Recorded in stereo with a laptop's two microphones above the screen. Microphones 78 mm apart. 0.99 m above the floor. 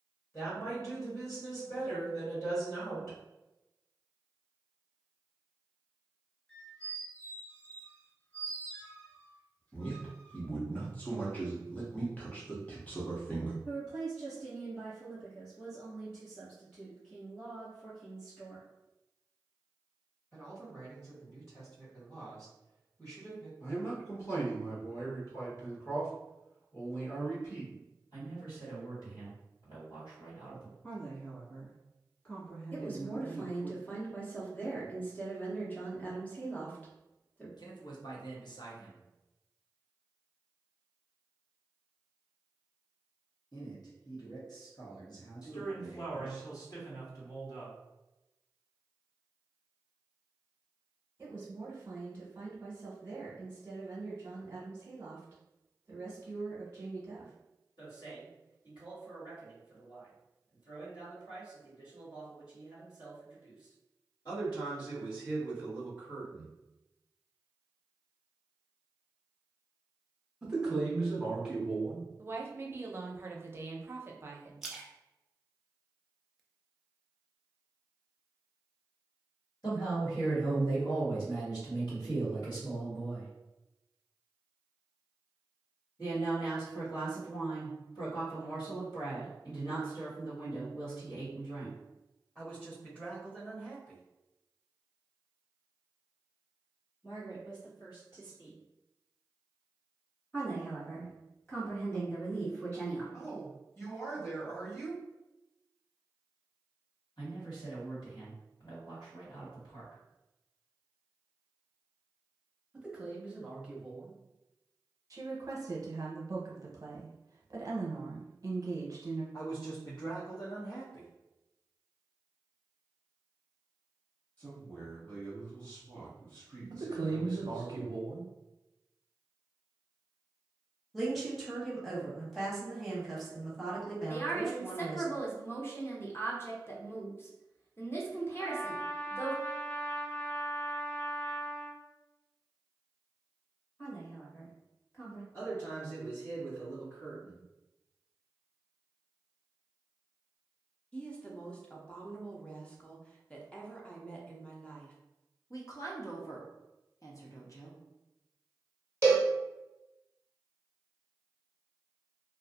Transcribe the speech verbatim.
That might do the business better than a dozen out. Yet he would not so much as let me touch the tips of her finger. Who replaced Justinian by Philippicus was only to substitute King Log for King Storr. Had all the writings of the New Testament been lost, we should have been... I am not complaining, my boy, replied Pencroft. Only I repeat. I never said a word to him, but I walked right out of him. Harley, however, comprehended... It was mortifying to find myself there instead of under John Adams' hayloft. The... Kenneth was by then beside him. In it, he directs scholars how to... Stir in flour until stiff enough to mold up. It was mortifying to find myself there instead of under John Adams' hayloft, the rescuer of Jamie Duff. So saying, he called for a reckoning for the wine, and throwing down the price of the additional bottle which he had himself introduced. Other times it was hid with a little curtain. But the claim is an arguable one. The wife may be alone part of the day and profit by it. Somehow, here at home, they always manage to make him feel like a small boy. The unknown asked for a glass of wine, broke off a morsel of bread, and did not stir from the window whilst he ate and drank. I was just bedraggled and unhappy. Margaret was the first to speak. Harley, however, comprehending the relief which any... Oh, you are there, are you? I never said a word to him, but I walked right out of the park. But the claim is an arguable one. She requested to have the book of the play, but Eleanor, engaged in a... I was just bedraggled and unhappy. Somewhere lay a little spot of street... But the claim is an arguable one. Ling Chu turned him over, unfastened the handcuffs, and methodically bound... The are as inseparable as motion and the object that moves. In this comparison, though... Harley, however, comprehend... Other times it was hid with a little curtain. He is the most abominable rascal that ever I met in my life. We climbed over, answered Ojo.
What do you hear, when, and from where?
0.3 s a woman speaking: 45° left (ahead or behind), 1.5 m
6.5 s a squeak: 20° left (ahead or behind), 1.8 m
9.7 s a man speaking: 20° left (ahead or behind), 0.6 m
13.7 s a woman speaking: 20° left (ahead or behind), 1.1 m
20.3 s a man speaking: 35° left (ahead or behind), 1.4 m
23.6 s a man speaking: 40° left (ahead or behind), 1.1 m
28.1 s a man speaking: 65° left (ahead or behind), 2.0 m
30.8 s a woman speaking: 15° left (ahead or behind), 1.2 m
32.7 s a woman speaking: 25° left (ahead or behind), 0.7 m
37.6 s a man speaking: 70° left (ahead or behind), 0.6 m
43.5 s a man speaking: 60° left (ahead or behind), 0.7 m
45.4 s a man speaking: 55° left (ahead or behind), 1.2 m
51.2 s a woman speaking: 25° right (ahead or behind), 0.9 m
57.8 s a man speaking: 65° left (ahead or behind), 1.9 m
64.2 s a man speaking: 70° left (ahead or behind), 1.8 m
70.4 s a man speaking: 10° right (ahead or behind), 0.6 m
72.2 s a woman speaking: 30° right (ahead or behind), 0.5 m
74.6 s a splash: 5° right (ahead or behind), 0.6 m
79.6 s a man speaking: 65° left (ahead or behind), 1.6 m
86.0 s a woman speaking: 65° left (ahead or behind), 1.5 m
92.3 s a man speaking: 15° left (ahead or behind), 0.9 m
97.0 s a woman speaking: 60° left (ahead or behind), 1.5 m
100.3 s a woman speaking: 35° left (ahead or behind), 1.5 m
103.1 s a woman speaking: 35° left (ahead or behind), 1.3 m
107.2 s a man speaking: 75° left (ahead or behind), 1.6 m
112.7 s a man speaking: 15° right (ahead or behind), 0.8 m
115.1 s a woman speaking: 45° right (ahead or behind), 0.8 m
119.3 s a man speaking: 65° left (ahead or behind), 0.6 m
124.4 s a man speaking: 20° left (ahead or behind), 1.2 m
126.7 s a man speaking: 60° right (ahead or behind), 0.5 m
130.9 s a woman speaking: centre (ahead or behind), 0.7 m
134.1 s a woman speaking: 30° left (ahead or behind), 0.7 m
138.4 s a trumpet: 25° left (ahead or behind), 0.5 m
143.8 s a woman speaking: 45° left (ahead or behind), 1.6 m
145.3 s a man speaking: 30° left (ahead or behind), 1.2 m
150.9 s a woman speaking: 15° left (ahead or behind), 0.5 m
155.5 s a woman speaking: 45° left (ahead or behind), 0.6 m
159.0 s a cowbell: 35° right (ahead or behind), 0.7 m